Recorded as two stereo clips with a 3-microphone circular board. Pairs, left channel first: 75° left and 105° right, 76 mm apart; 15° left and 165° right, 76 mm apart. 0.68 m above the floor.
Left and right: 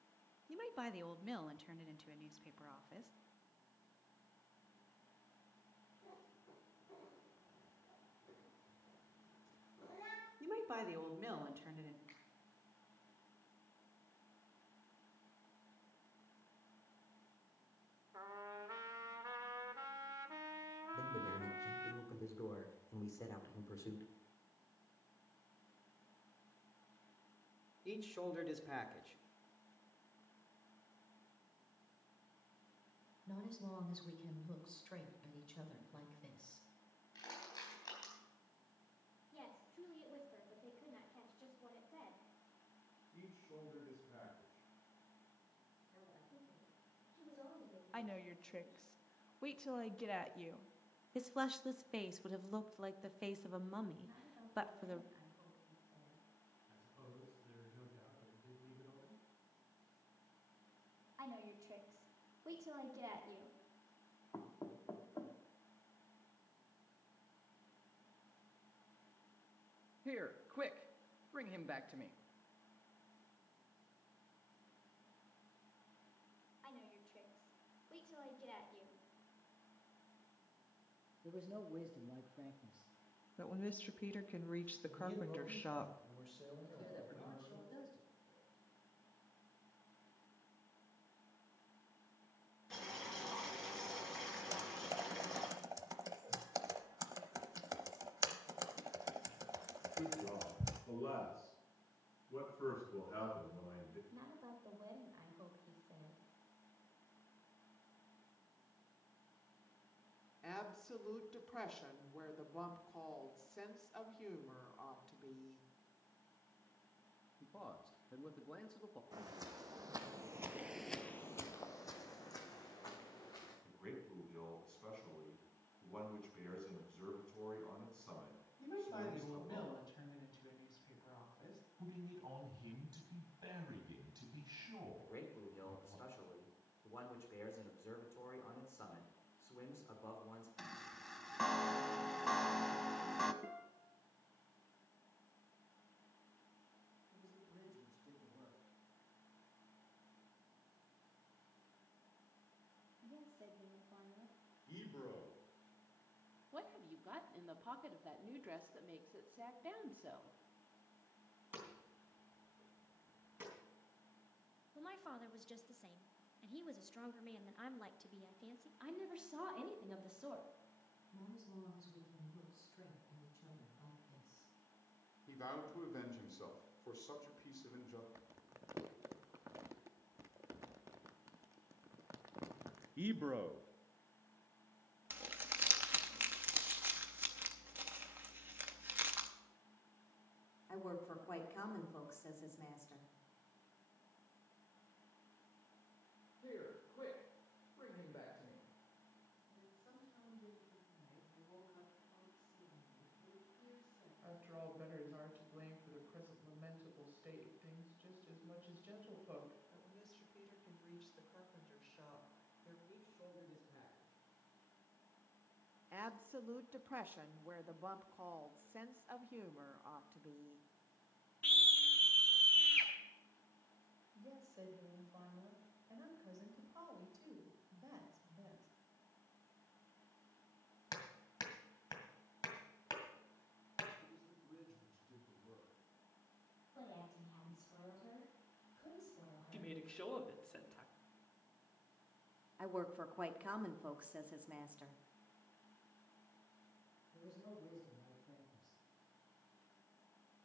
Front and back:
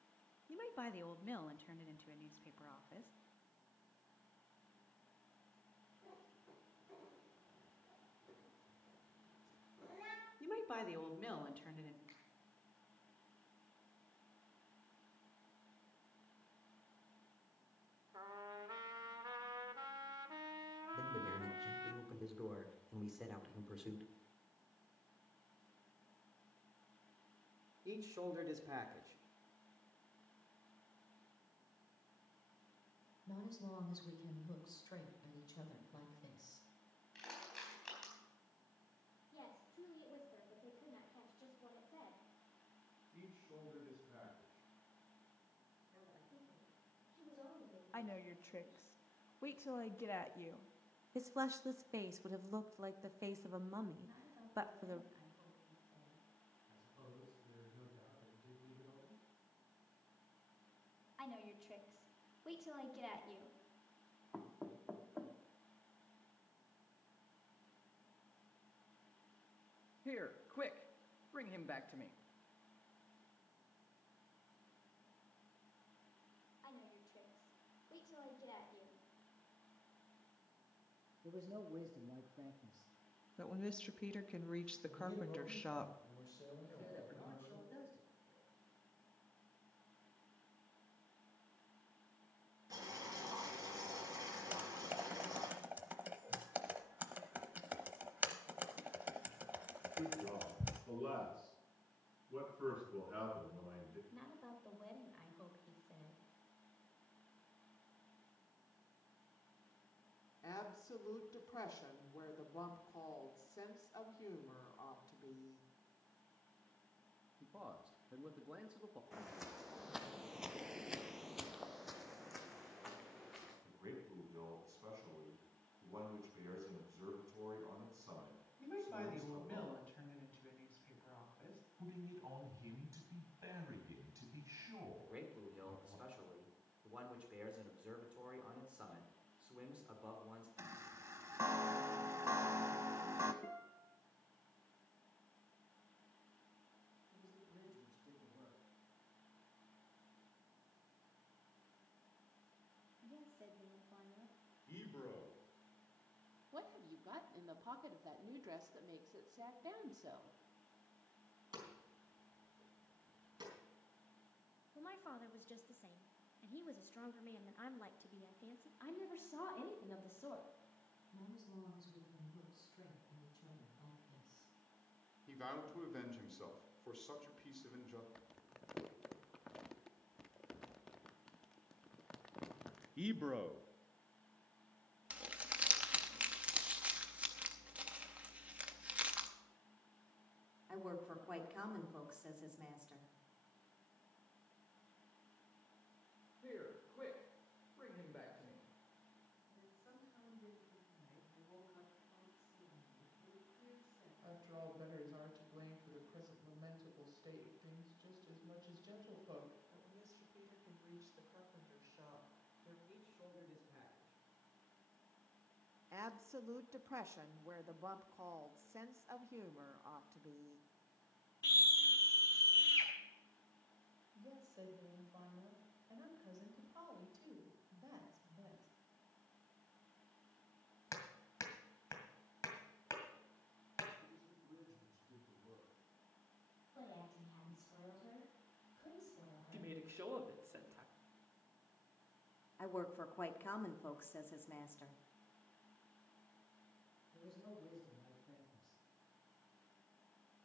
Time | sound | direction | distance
0.5 | a woman speaking | 25° right | 0.6 m
6.0 | a cat meowing | 110° left | 8 m
10.4 | a woman speaking | 55° right | 1.6 m
12.1 | a finger snap | 140° left | 4.5 m
18.1 | a trumpet | 145° right | 0.7 m
20.9 | a man speaking | 110° left | 1.8 m
27.9 | a man speaking | 165° left | 1.4 m
33.3 | a woman speaking | straight ahead | 2.5 m
37.1 | crushing | 100° left | 4 m
39.3 | a woman speaking | 20° left | 1.8 m
43.1 | a man speaking | 120° left | 5.5 m
45.9 | a woman speaking | 120° left | 5.5 m
47.9 | a woman speaking | straight ahead | 0.7 m
51.1 | a woman speaking | 175° left | 0.6 m
54.0 | a woman speaking | 140° right | 3.5 m
56.7 | a man speaking | 175° right | 5 m
61.2 | a woman speaking | 80° right | 1.8 m
64.3 | knocking | 105° left | 1.0 m
70.0 | a man speaking | 40° right | 0.8 m
76.6 | a woman speaking | 5° right | 2.0 m
81.2 | a man speaking | 175° right | 0.9 m
83.4 | a woman speaking | 70° left | 0.7 m
84.9 | a man speaking | 10° right | 2.5 m
86.6 | a man speaking | 70° left | 4.5 m
92.7 | boiling | 160° left | 5 m
94.5 | typing on a keyboard | 110° right | 0.6 m
100.0 | a man speaking | 120° left | 7.5 m
104.1 | a woman speaking | 75° right | 2.5 m
110.4 | a woman speaking | 10° right | 1.3 m
117.4 | a man speaking | 140° left | 0.8 m
119.1 | footsteps | 80° right | 2 m
123.6 | a man speaking | 155° left | 6 m
128.6 | a woman speaking | 85° left | 4 m
131.8 | a man speaking | 125° right | 3.5 m
135.0 | a man speaking | 125° left | 2 m
140.6 | a chime | 160° left | 0.7 m
143.4 | a guitar | 45° right | 2.5 m
147.1 | a man speaking | 150° right | 3 m
153.0 | a woman speaking | 120° right | 1.3 m
154.7 | a man speaking | 60° left | 2.5 m
156.5 | a woman speaking | 170° right | 1.1 m
161.5 | hammering | 170° right | 4 m
164.8 | a woman speaking | 5° right | 0.8 m
168.8 | a woman speaking | 30° right | 1.5 m
171.1 | a woman speaking | 40° left | 5 m
175.3 | a man speaking | 100° left | 2 m
178.2 | crumpling | 65° right | 0.6 m
183.0 | a man speaking | 105° right | 0.5 m
185.1 | crumpling | 115° right | 0.8 m
190.7 | a woman speaking | 120° left | 1.9 m
196.4 | a man speaking | 90° left | 2 m
199.5 | a woman speaking | 70° left | 4.5 m
204.2 | a woman speaking | 170° right | 3.5 m
209.7 | a woman speaking | 160° left | 3 m
212.9 | a man speaking | 110° left | 7.5 m
215.9 | a woman speaking | 150° right | 0.6 m
221.4 | a scream | 10° left | 1.2 m
224.2 | a woman speaking | 140° right | 3 m
230.9 | hammering | 60° left | 2.0 m
234.0 | a man speaking | 155° left | 6.5 m
236.8 | a woman speaking | 45° left | 3.5 m
239.5 | a woman speaking | 150° left | 1.4 m
242.6 | a woman speaking | 40° right | 1.0 m
247.1 | a man speaking | 100° left | 8 m